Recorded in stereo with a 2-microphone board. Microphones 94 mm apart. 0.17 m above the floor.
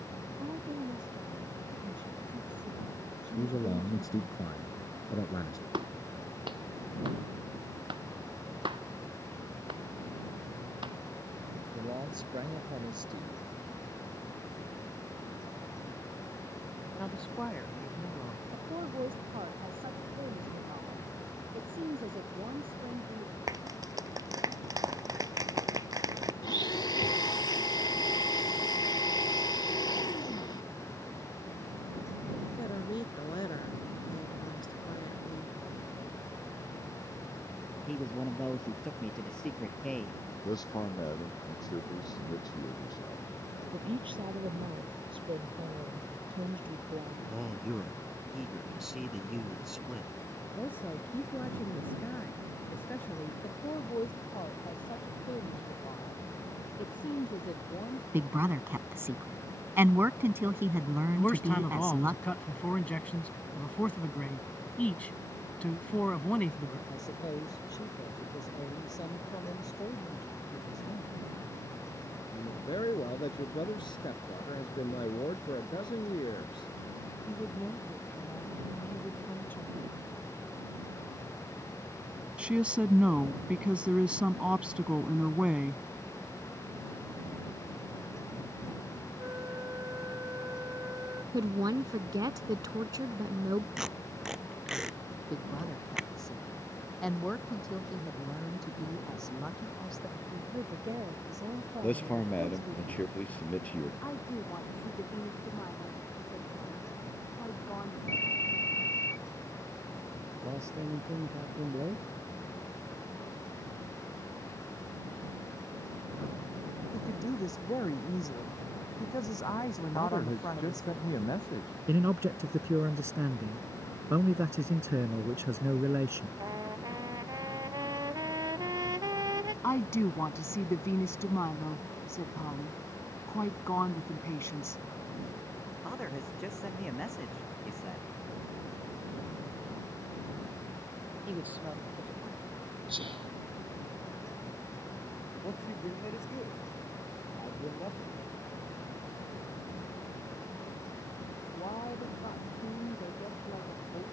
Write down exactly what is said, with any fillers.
Use a long and steep climb, but at last. The lad sprang upon his steed. Now the squire gave him a rope. The poor horse cart has such holes in the bottom. It seems as if one spring grew. Better read the letter, he advised quietly. He was one of those who took me to the secret cave. This fine madam, consider submit to your desire. From each side of the mouth spread horror, tinged with blood. All Europe eager to see the youth split. Also, keep watching the sky, especially the poor boy's heart has such holes to watch. It seems as if one big brother kept the secret and worked until he had learned to be as lucky. The worst time of all was cut from four injections of a fourth of a grain each to four of one eighth of a grain. I suppose she thought it was only some common strawberry with his hand. You know very well that your brother's stepdaughter has been my ward for a dozen years. He would want it, John, and you would come to her. She has said no, because there is some obstacle in her way. Could one forget the tortured but no big brother kept the secret, and worked until he had learned to be as lucky as the he heard the gale of his own father. Thus far, madam, and cheerfully submit to your... I do want to see the Venus de Milo, said Thomas, quite gone. Lost anything, Captain Blake? He could do this very easily, because his eyes were not on the front of his just sent me a message. In an object of the pure understanding, only that is internal which has no relation. I do want to see the Venus de Milo, said Polly, quite gone with impatience. Father has just sent me a message, he said. He would smoke if it went. Jay. What do you bring that is good? I bring nothing. Why the fat fiend are just like a boat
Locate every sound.
0.4 s a woman speaking: 50° right (ahead or behind)
3.4 s a man speaking: 40° left (ahead or behind)
5.7 s a clap: 60° right (ahead or behind)
11.7 s a man speaking: 55° right (ahead or behind)
17.0 s a woman speaking: 10° left (ahead or behind)
18.5 s a woman speaking: 75° right (ahead or behind)
23.5 s a clap: 40° right (ahead or behind)
26.4 s a blender: 45° left (ahead or behind)
32.6 s a woman speaking: 50° left (ahead or behind)
37.9 s a man speaking: 10° left (ahead or behind)
40.4 s a man speaking: 45° left (ahead or behind)
43.7 s a woman speaking: 65° right (ahead or behind)
47.3 s a man speaking: 5° right (ahead or behind)
50.5 s a woman speaking: 25° left (ahead or behind)
53.4 s a woman speaking: 60° left (ahead or behind)
58.1 s a woman speaking: 25° right (ahead or behind)
61.2 s a man speaking: 15° left (ahead or behind)
66.9 s a man speaking: 45° left (ahead or behind)
72.3 s a man speaking: 60° left (ahead or behind)
77.3 s a woman speaking: 25° left (ahead or behind)
82.4 s a woman speaking: 15° right (ahead or behind)
89.2 s a flute: 35° right (ahead or behind)
91.3 s a woman speaking: 45° right (ahead or behind)
93.8 s tape being pulled: 5° right (ahead or behind)
95.3 s a woman speaking: 5° left (ahead or behind)
100.3 s a woman speaking: 40° right (ahead or behind)
101.8 s a man speaking: 15° left (ahead or behind)
104.0 s a woman speaking: 25° left (ahead or behind)
108.1 s a ringtone: 25° left (ahead or behind)
110.4 s a man speaking: 30° right (ahead or behind)
116.9 s a woman speaking: 40° left (ahead or behind)
119.9 s a man speaking: 50° left (ahead or behind)
121.9 s a man speaking: 30° right (ahead or behind)
126.4 s a trumpet: 45° right (ahead or behind)
129.6 s a woman speaking: 30° left (ahead or behind)
135.8 s a man speaking: 5° left (ahead or behind)
141.3 s a man speaking: 20° right (ahead or behind)
142.9 s whispering: 70° right (ahead or behind)
145.4 s a man speaking: 30° left (ahead or behind)
151.5 s a woman speaking: 85° left